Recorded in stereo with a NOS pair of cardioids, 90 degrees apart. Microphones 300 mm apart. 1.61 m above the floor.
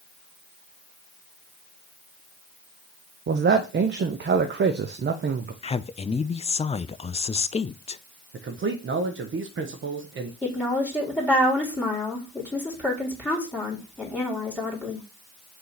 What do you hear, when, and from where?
3.3 s a man speaking: 35° right, 0.9 m
5.6 s a man speaking: 20° left, 0.6 m
8.3 s a man speaking: 40° right, 1.2 m
10.4 s a woman speaking: 5° left, 3 m